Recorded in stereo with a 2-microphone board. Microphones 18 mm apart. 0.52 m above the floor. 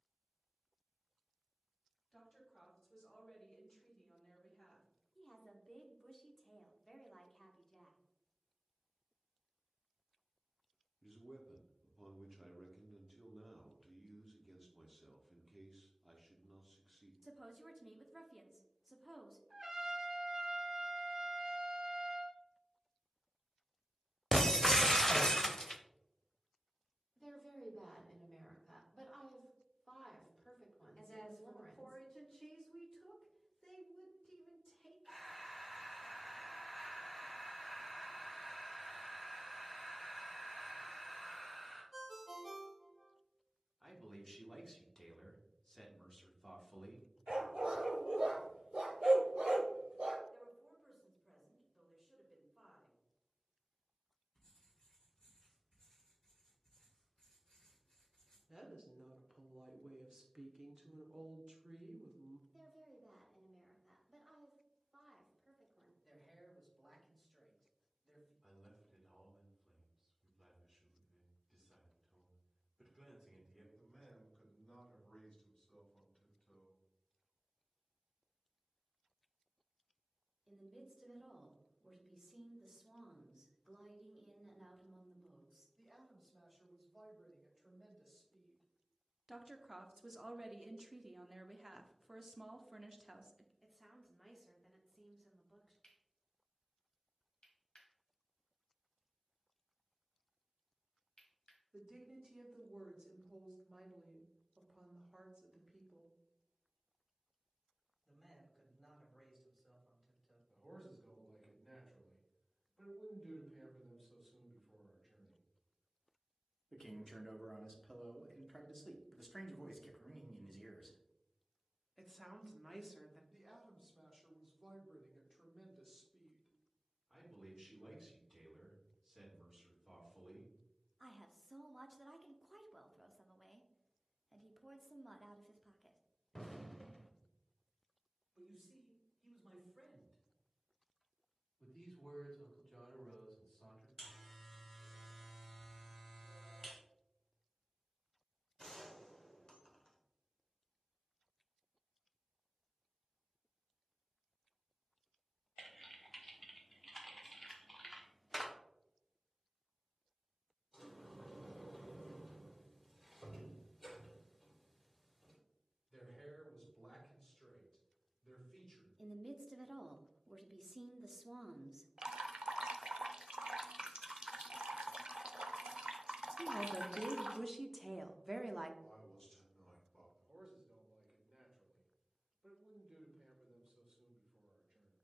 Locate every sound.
2.1 s a woman speaking: 20° left (ahead or behind), 3.5 m; by 4.9 s 55° left (ahead or behind), 3 m
5.2 s a woman speaking: 35° left (ahead or behind), 1.1 m
11.0 s a man speaking: 15° left (ahead or behind), 0.8 m
17.2 s a woman speaking: 15° right (ahead or behind), 0.8 m
19.5 s a trumpet: 35° right (ahead or behind), 1.2 m
24.3 s breaking glass: 50° left (ahead or behind), 0.5 m
27.2 s a woman speaking: 50° left (ahead or behind), 1.7 m
31.0 s a woman speaking: 45° left (ahead or behind), 1.4 m
35.0 s breathing: 25° left (ahead or behind), 3.5 m
41.9 s a ringtone: 20° right (ahead or behind), 1.0 m
43.8 s a man speaking: 35° left (ahead or behind), 1.2 m
47.3 s a dog barking: 85° right, 0.8 m
50.3 s a woman speaking: 10° right (ahead or behind), 2 m
54.4 s writing: 60° left (ahead or behind), 2 m
58.5 s a woman speaking: 40° right (ahead or behind), 1.2 m
62.5 s a woman speaking: 5° right (ahead or behind), 2 m
66.0 s a man speaking: 5° right (ahead or behind), 2.5 m
68.4 s a man speaking: 5° right (ahead or behind), 1.6 m
73.7 s a man speaking: 60° left (ahead or behind), 3.5 m
80.5 s a woman speaking: 35° right (ahead or behind), 1.7 m
85.8 s a woman speaking: centre (ahead or behind), 3 m
89.3 s a woman speaking: 25° right (ahead or behind), 0.7 m
93.6 s a woman speaking: 10° right (ahead or behind), 0.9 m
95.8 s cutlery clinking: 65° left (ahead or behind), 1.6 m
101.7 s a woman speaking: 45° right (ahead or behind), 1.5 m
108.0 s a man speaking: 5° right (ahead or behind), 2.5 m
110.5 s a man speaking: 5° right (ahead or behind), 3 m
116.7 s a man speaking: 25° left (ahead or behind), 1.0 m
122.0 s a woman speaking: 10° left (ahead or behind), 0.8 m
123.3 s a woman speaking: 20° right (ahead or behind), 1.5 m
127.1 s a man speaking: 15° right (ahead or behind), 1.8 m
131.0 s a woman speaking: centre (ahead or behind), 0.7 m
136.3 s an explosion: 30° left (ahead or behind), 0.6 m
138.3 s a man speaking: centre (ahead or behind), 2.5 m
141.6 s a man speaking: 55° left (ahead or behind), 2.5 m
144.0 s a buzzer: 10° left (ahead or behind), 1.7 m
148.6 s a gunshot: 65° left (ahead or behind), 1.4 m
155.6 s typing on a keyboard: 15° left (ahead or behind), 1.0 m
160.7 s a sliding door: 20° left (ahead or behind), 3 m
165.9 s a man speaking: 35° left (ahead or behind), 2.5 m
169.0 s a woman speaking: 25° right (ahead or behind), 0.7 m
172.0 s dripping: 75° right (ahead or behind), 0.6 m
176.4 s a woman speaking: 10° right (ahead or behind), 0.6 m
178.8 s a man speaking: 45° left (ahead or behind), 1.7 m
180.2 s a man speaking: 60° right (ahead or behind), 1.5 m